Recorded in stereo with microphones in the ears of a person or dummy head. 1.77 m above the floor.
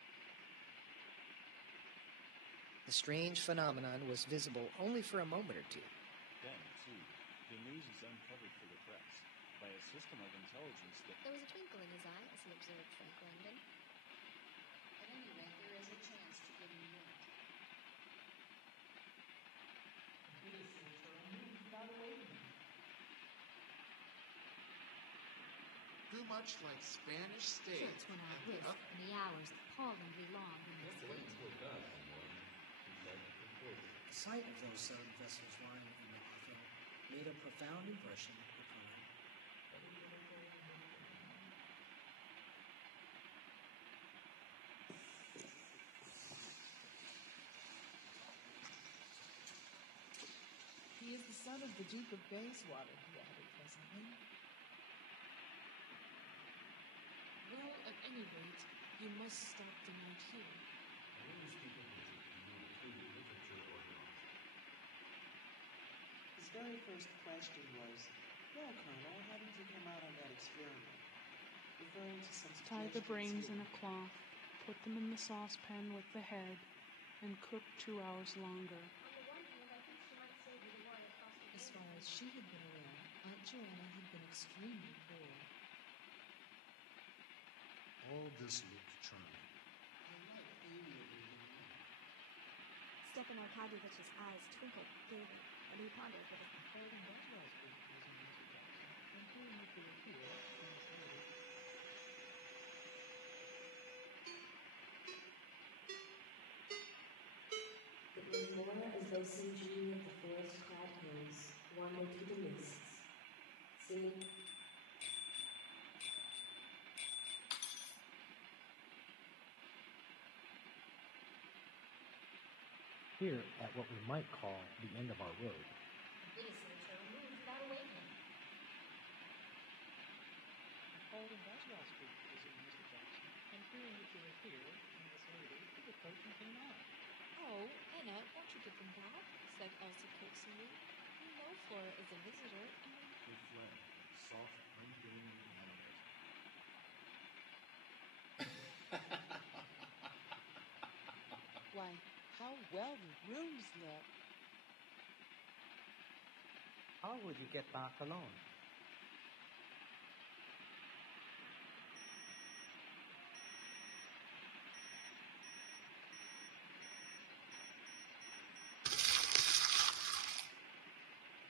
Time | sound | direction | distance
2.9 | a man speaking | 45° right (ahead or behind) | 0.6 m
6.4 | a man speaking | 10° left (ahead or behind) | 1.5 m
11.2 | a woman speaking | 55° left (ahead or behind) | 1.2 m
15.0 | a woman speaking | 15° left (ahead or behind) | 5 m
20.3 | a woman speaking | 5° right (ahead or behind) | 8 m
26.1 | a woman speaking | 75° right (ahead or behind) | 1.9 m
27.8 | a woman speaking | 75° left (ahead or behind) | 1.1 m
30.8 | a man speaking | 10° right (ahead or behind) | 7.5 m
34.1 | a man speaking | 70° right (ahead or behind) | 3 m
39.7 | a woman speaking | 55° left (ahead or behind) | 10 m
44.9 | footsteps | 5° right (ahead or behind) | 2.5 m
51.0 | a woman speaking | 25° left (ahead or behind) | 2.0 m
57.4 | a woman speaking | 55° right (ahead or behind) | 2 m
61.2 | a man speaking | 45° left (ahead or behind) | 6.5 m
66.4 | a woman speaking | 20° left (ahead or behind) | 3.5 m
72.7 | a woman speaking | 5° left (ahead or behind) | 0.6 m
79.0 | a woman speaking | 50° left (ahead or behind) | 2.5 m
81.5 | a woman speaking | 50° left (ahead or behind) | 3 m
88.0 | a man speaking | 85° left | 1.5 m
90.0 | a man speaking | 80° left | 5 m
93.0 | a woman speaking | 75° right (ahead or behind) | 0.7 m
96.6 | a man speaking | 60° left (ahead or behind) | 1.9 m
100.2 | a violin | 15° right (ahead or behind) | 7 m
104.3 | a ringtone | 50° right (ahead or behind) | 5 m
108.2 | a woman speaking | 50° left (ahead or behind) | 7 m
114.2 | a bicycle bell | 35° left (ahead or behind) | 5 m
117.5 | cutlery clinking | 60° left (ahead or behind) | 2.5 m
123.2 | a man speaking | 10° left (ahead or behind) | 0.7 m
126.2 | a woman speaking | 20° right (ahead or behind) | 8.5 m
130.9 | a man speaking | 5° right (ahead or behind) | 2.5 m
137.4 | a woman speaking | 35° right (ahead or behind) | 1.6 m
143.3 | a man speaking | 80° right | 1.7 m
148.4 | laughter | 5° right (ahead or behind) | 3.5 m
151.7 | a woman speaking | 20° left (ahead or behind) | 0.5 m
157.0 | a man speaking | 15° right (ahead or behind) | 1.6 m
162.0 | a ringtone | 60° right (ahead or behind) | 4.5 m
168.8 | crumpling | 50° right (ahead or behind) | 3 m